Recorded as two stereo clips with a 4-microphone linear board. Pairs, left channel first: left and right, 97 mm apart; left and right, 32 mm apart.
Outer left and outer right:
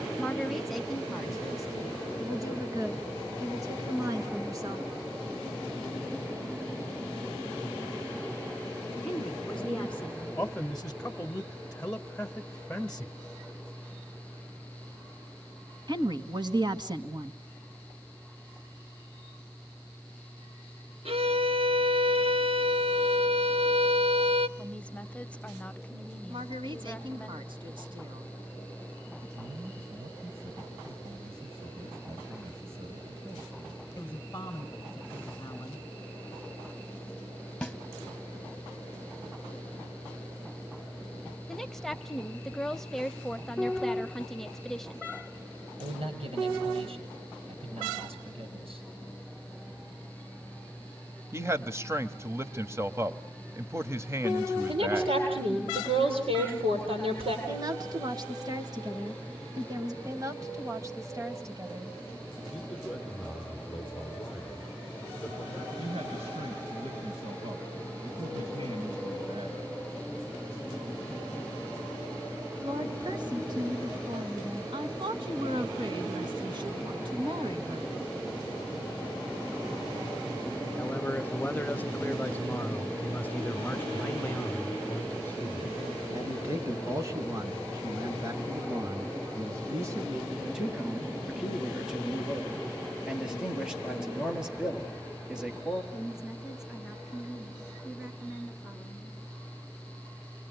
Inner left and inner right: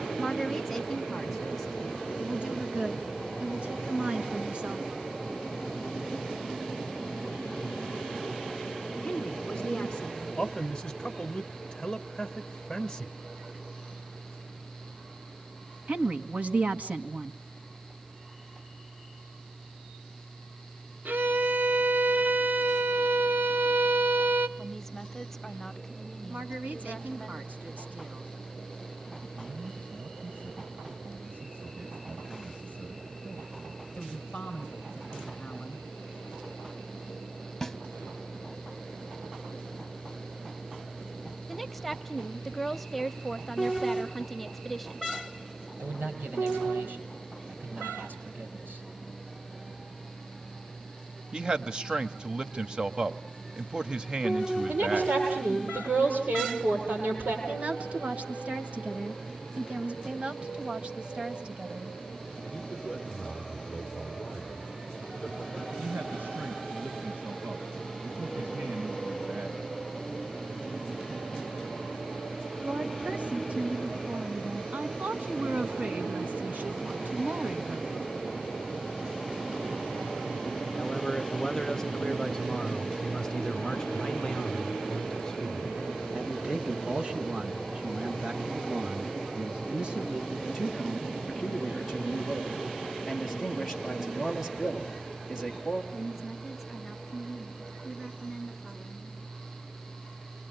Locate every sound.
0.2 s a woman speaking: centre (ahead or behind), 0.9 m
2.2 s a woman speaking: 35° right (ahead or behind), 4 m
9.0 s a woman speaking: 10° left (ahead or behind), 3 m
10.4 s a man speaking: 10° left (ahead or behind), 1.2 m
15.9 s a woman speaking: 50° right (ahead or behind), 1.8 m
21.1 s a violin: 80° right, 1.2 m
24.6 s a woman speaking: 15° left (ahead or behind), 0.9 m
26.3 s a woman speaking: 60° right (ahead or behind), 3 m
29.2 s a man speaking: 75° right (ahead or behind), 4.5 m
34.0 s a woman speaking: 25° left (ahead or behind), 2.5 m
37.6 s a snare drum: 10° left (ahead or behind), 1.5 m
41.5 s a woman speaking: 5° left (ahead or behind), 0.9 m
45.8 s a man speaking: 75° right (ahead or behind), 7 m
51.3 s a man speaking: 30° right (ahead or behind), 1.2 m
54.7 s a woman speaking: 70° right (ahead or behind), 8.5 m
57.5 s a woman speaking: 40° right (ahead or behind), 3 m
60.0 s a woman speaking: 35° right (ahead or behind), 1.8 m
62.5 s a man speaking: 10° left (ahead or behind), 6 m
65.8 s a man speaking: 75° right (ahead or behind), 4 m
72.6 s a woman speaking: 50° right (ahead or behind), 1.8 m
74.7 s a woman speaking: 55° right (ahead or behind), 2.0 m
80.8 s a man speaking: 20° left (ahead or behind), 1.2 m
86.1 s a man speaking: 30° right (ahead or behind), 3 m
90.4 s a man speaking: 5° right (ahead or behind), 4 m
95.9 s a woman speaking: 5° right (ahead or behind), 4.5 m